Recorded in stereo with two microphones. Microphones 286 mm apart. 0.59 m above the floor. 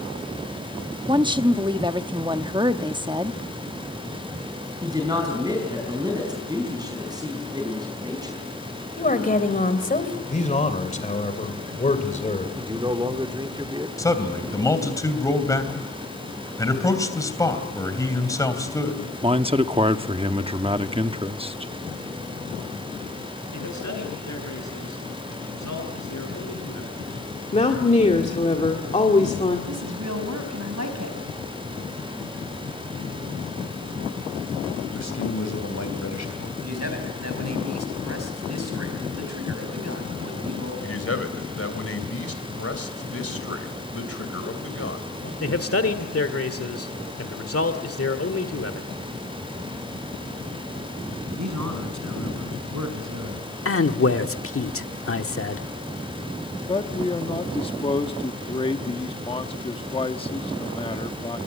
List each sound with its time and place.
1.1 s a woman speaking: 15° right (ahead or behind), 0.8 m
4.8 s a man speaking: 15° right (ahead or behind), 4 m
9.0 s a woman speaking: 30° left (ahead or behind), 2.5 m
10.3 s a man speaking: 25° left (ahead or behind), 3 m
12.6 s a man speaking: 15° right (ahead or behind), 1.5 m
14.0 s a man speaking: 10° left (ahead or behind), 3 m
19.2 s a man speaking: 20° right (ahead or behind), 0.8 m
23.5 s a man speaking: 80° left, 8.5 m
27.5 s a woman speaking: 25° left (ahead or behind), 1.8 m
29.7 s a woman speaking: 70° right (ahead or behind), 4.5 m
34.9 s a man speaking: 70° left (ahead or behind), 3 m
36.6 s a man speaking: 65° right (ahead or behind), 5 m
40.8 s a man speaking: 55° left (ahead or behind), 3 m
45.4 s a man speaking: 55° left (ahead or behind), 1.7 m
51.4 s a man speaking: 80° right, 4.5 m
53.6 s a man speaking: 50° left (ahead or behind), 1.2 m
56.7 s a man speaking: 20° left (ahead or behind), 1.1 m